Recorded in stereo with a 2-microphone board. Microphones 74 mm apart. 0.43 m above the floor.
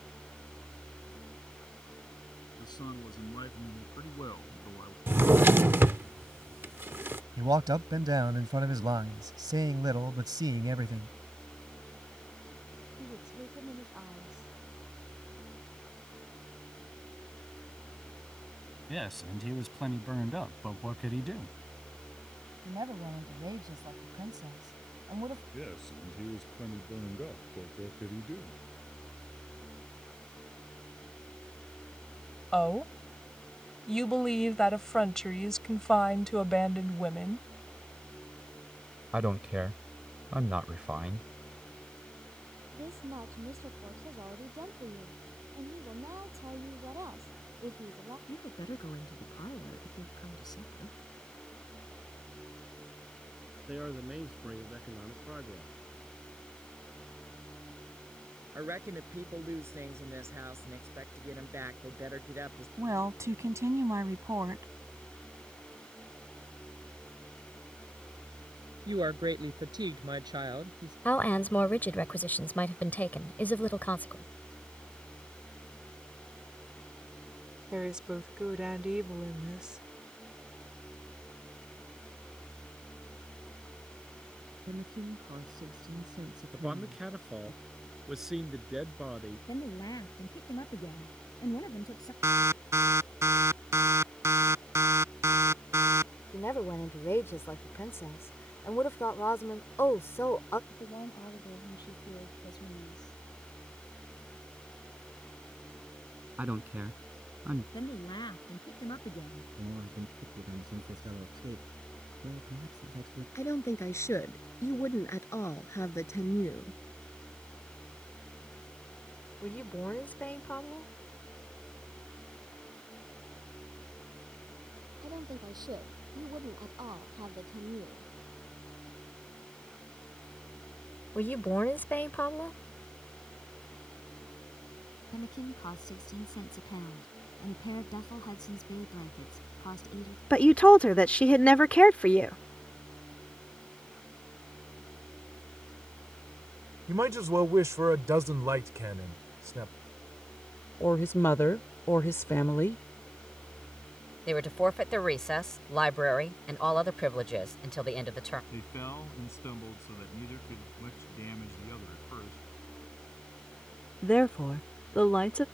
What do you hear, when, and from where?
2.6 s a man speaking: 75° left (ahead or behind); by 5.0 s 65° left (ahead or behind)
5.1 s a drawer: 30° right (ahead or behind)
7.4 s a man speaking: 70° right (ahead or behind)
13.0 s a woman speaking: 10° right (ahead or behind)
18.9 s a man speaking: centre (ahead or behind)
22.6 s a woman speaking: 65° right (ahead or behind)
25.5 s a man speaking: 5° left (ahead or behind)
32.5 s a woman speaking: 10° left (ahead or behind)
39.1 s a man speaking: 15° right (ahead or behind)
42.7 s a woman speaking: 45° right (ahead or behind)
48.3 s a woman speaking: 65° left (ahead or behind)
53.7 s a man speaking: 10° right (ahead or behind)
58.5 s a woman speaking: 35° right (ahead or behind)
62.8 s a woman speaking: 40° right (ahead or behind)
68.9 s a woman speaking: 80° right
71.0 s a woman speaking: 25° left (ahead or behind)
77.7 s a woman speaking: 10° right (ahead or behind)
84.7 s a woman speaking: 70° right (ahead or behind)
86.5 s a man speaking: 5° right (ahead or behind)
89.5 s a woman speaking: 60° left (ahead or behind)
92.2 s an alarm: 40° right (ahead or behind)
96.3 s a woman speaking: 35° left (ahead or behind)
100.7 s a woman speaking: 65° left (ahead or behind)
106.4 s a man speaking: 25° right (ahead or behind)
107.7 s a woman speaking: 80° left
109.6 s a man speaking: 65° right (ahead or behind)
113.3 s a woman speaking: 40° left (ahead or behind)
119.4 s a woman speaking: 25° left (ahead or behind)
125.0 s a woman speaking: 65° right (ahead or behind)
131.2 s a woman speaking: 25° left (ahead or behind)
135.1 s a woman speaking: 75° left (ahead or behind)
140.3 s a woman speaking: 20° left (ahead or behind)
146.9 s a man speaking: 45° right (ahead or behind)
150.8 s a woman speaking: 40° left (ahead or behind)
154.3 s a woman speaking: 5° left (ahead or behind)
158.5 s a man speaking: 40° left (ahead or behind)
164.0 s a woman speaking: 15° left (ahead or behind)